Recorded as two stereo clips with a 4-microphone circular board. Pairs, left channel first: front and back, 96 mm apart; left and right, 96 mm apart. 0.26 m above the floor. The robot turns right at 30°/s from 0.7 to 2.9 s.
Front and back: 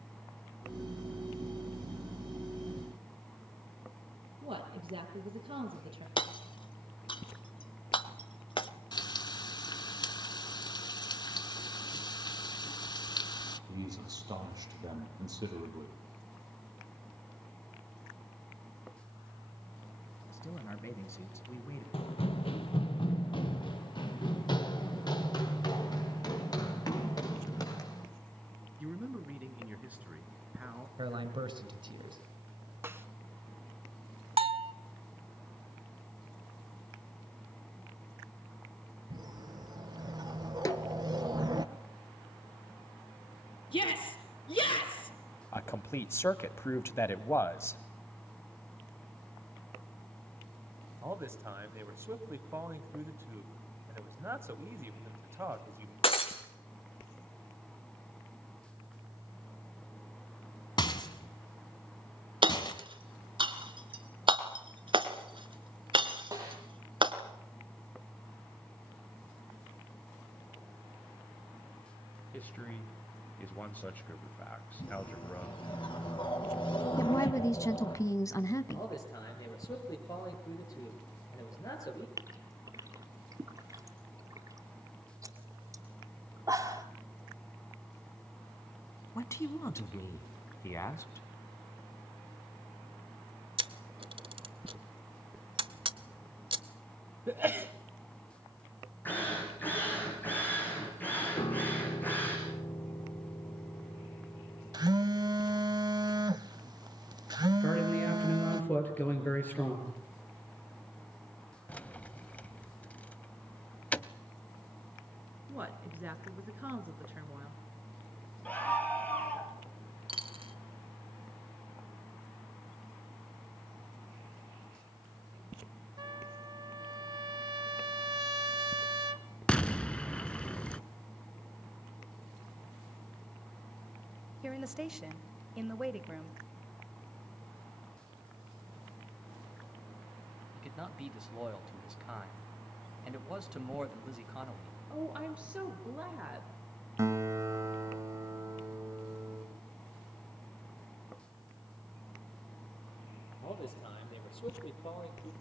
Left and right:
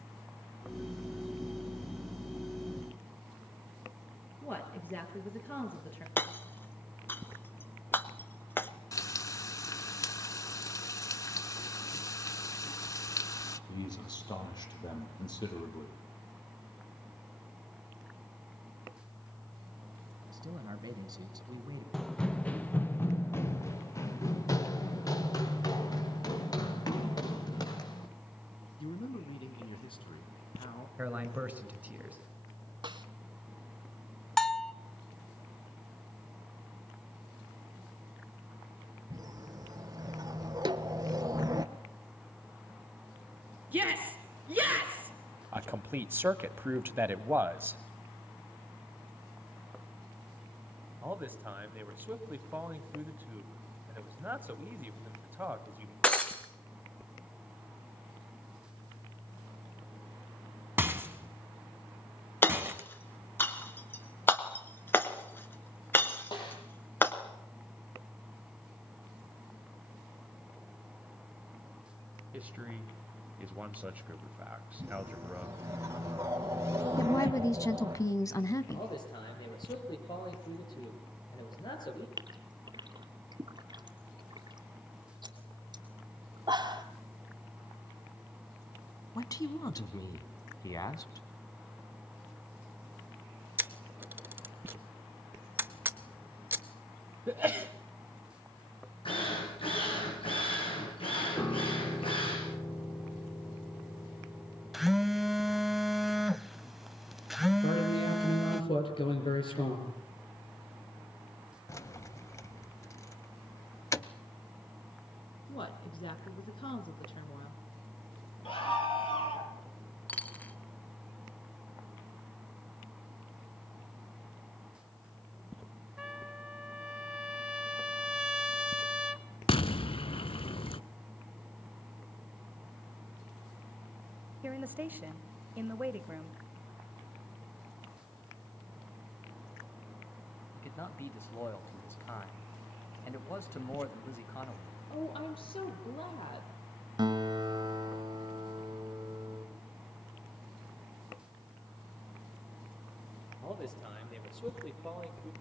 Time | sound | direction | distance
4.4 | a woman speaking | 160° left | 5.5 m
6.2 | hammering | 20° left | 0.9 m
8.9 | frying | 35° left | 0.8 m
13.7 | a man speaking | 130° left | 6 m
20.3 | a man speaking | 55° right | 2.5 m
21.9 | running footsteps | straight ahead | 1.0 m
28.8 | a man speaking | 105° left | 3 m
31.0 | a man speaking | 160° right | 3.5 m
32.8 | a snare drum | 120° right | 1.4 m
34.4 | a bell | 175° left | 0.6 m
39.1 | a whoosh | 140° right | 1.5 m
40.6 | a snare drum | 55° right | 1.0 m
43.7 | a shout | 20° right | 4.5 m
45.5 | a man speaking | 40° right | 1.1 m
51.0 | a man speaking | 145° right | 1.8 m
56.0 | breaking glass | 10° left | 2 m
60.8 | a rattle | 30° right | 1.5 m
62.4 | hammering | 155° left | 1.9 m
66.3 | a snare drum | 125° left | 7 m
72.3 | a man speaking | 45° right | 1.3 m
74.8 | a whoosh | 30° right | 4 m
77.0 | a woman speaking | 45° left | 1.5 m
78.7 | a man speaking | 50° left | 6.5 m
82.2 | a gasp | 130° right | 2 m
89.2 | a man speaking | 50° left | 2 m
93.6 | a camera shutter | 160° right | 0.7 m
97.3 | a sneeze | 135° right | 1.0 m
99.0 | a drill | 70° left | 8.5 m
101.4 | a piano | 25° left | 1.5 m
104.7 | a phone buzzing | 175° right | 0.8 m
107.6 | a man speaking | 70° left | 6 m
111.7 | keys jangling | 65° left | 0.8 m
115.5 | a woman speaking | 110° left | 3 m
118.5 | a scream | 70° left | 5 m
120.1 | a dropped coin | 165° left | 1.1 m
126.0 | a trumpet | 165° right | 0.9 m
129.5 | an explosion | 75° left | 0.7 m
134.4 | a woman speaking | 105° right | 1.1 m
140.6 | a man speaking | 105° left | 1.5 m
144.9 | a woman speaking | 100° left | 3.5 m
147.0 | a guitar | 125° right | 2.5 m
153.4 | a man speaking | 5° left | 4.5 m